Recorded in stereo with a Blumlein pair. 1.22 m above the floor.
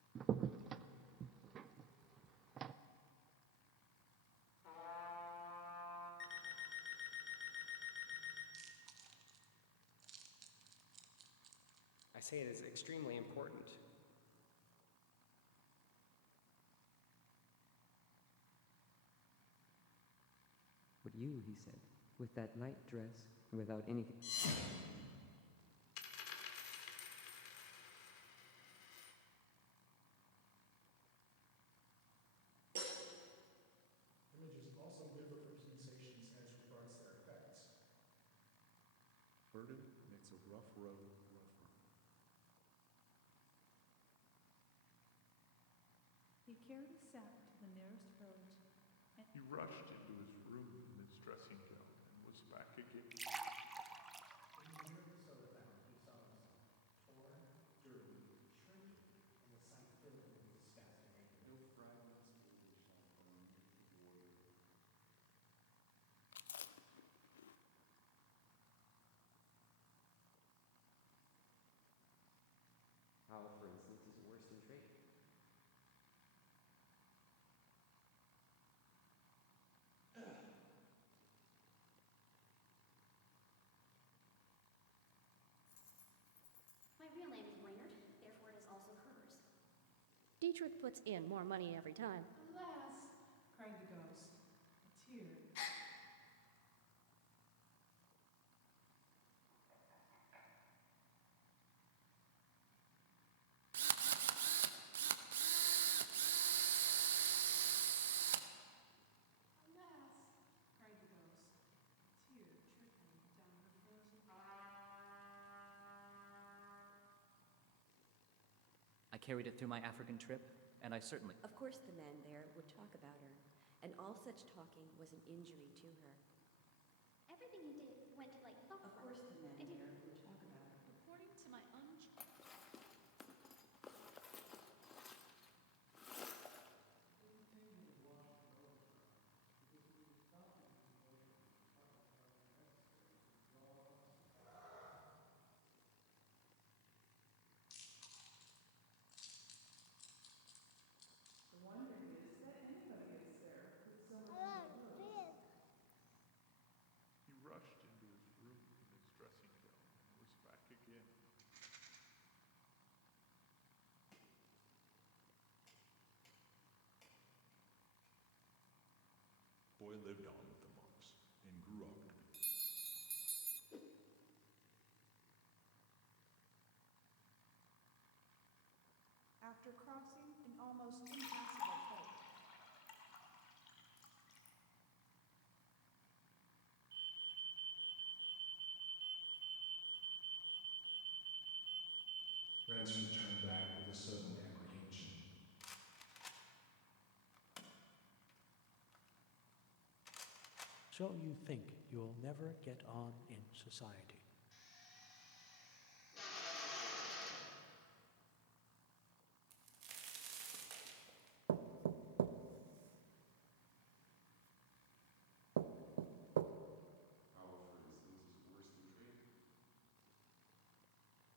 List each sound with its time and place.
0.1 s a crack: 25° right, 0.5 m
4.6 s a trumpet: 40° left, 4 m
6.2 s an alarm clock: 30° left, 2.5 m
8.5 s chewing: 30° right, 1.5 m
12.1 s a man speaking: 60° left, 1.0 m
21.0 s a man speaking: 15° left, 0.6 m
24.2 s a thud: 50° left, 3.5 m
26.0 s a dropped coin: 45° left, 1.7 m
32.8 s breaking glass: 60° right, 6.5 m
34.3 s a man speaking: 40° right, 5.5 m
39.5 s a man speaking: 45° right, 1.4 m
46.5 s a woman speaking: 15° left, 1.7 m
49.3 s a man speaking: 60° left, 1.5 m
53.1 s a splash: 10° right, 0.8 m
54.5 s a man speaking: 10° left, 8 m
61.4 s a man speaking: 60° right, 3 m
66.3 s chewing: 65° left, 0.5 m
73.3 s a man speaking: 45° left, 1.5 m
80.1 s a gasp: 20° right, 6 m
85.7 s a dropped coin: 50° left, 4 m
87.0 s a woman speaking: 15° left, 4.5 m
90.4 s a woman speaking: 60° right, 0.5 m
92.3 s a woman speaking: 5° right, 6.5 m
95.5 s a gasp: 50° left, 1.7 m
99.5 s knocking: 45° right, 8.5 m
103.7 s a drill: 60° right, 0.7 m
109.6 s a woman speaking: 15° right, 7.5 m
114.3 s a trumpet: 5° left, 8 m
119.1 s a man speaking: 35° right, 0.7 m
121.4 s a woman speaking: 25° right, 1.3 m
127.3 s a woman speaking: straight ahead, 3.5 m
128.8 s a woman speaking: straight ahead, 8.5 m
130.9 s a woman speaking: 50° right, 1.7 m
132.2 s dishes clattering: 20° left, 1.2 m
137.1 s a man speaking: 40° right, 8 m
144.0 s a cat meowing: 20° right, 7.5 m
147.7 s chewing: 30° left, 3.5 m
151.5 s a woman speaking: 60° right, 2.5 m
154.3 s a child speaking: 55° left, 0.5 m
157.3 s a man speaking: 5° right, 2.0 m
161.4 s a rattle: 55° right, 1.8 m
164.1 s chopping: 5° left, 8 m
169.8 s a man speaking: 25° right, 1.9 m
172.3 s a bell: 15° right, 0.9 m
173.7 s a whoosh: 15° left, 1.7 m
179.4 s a woman speaking: 50° right, 2.0 m
181.1 s a splash: 35° left, 3 m
186.9 s an alarm: 65° right, 1.6 m
192.7 s a man speaking: 25° left, 5.5 m
195.6 s a rattle: 20° left, 1.7 m
200.9 s a man speaking: 35° left, 0.8 m
204.5 s a drill: 20° left, 3.5 m
209.5 s a crack: 35° right, 2 m
211.5 s knocking: 60° right, 0.5 m
217.3 s a man speaking: 60° right, 5.5 m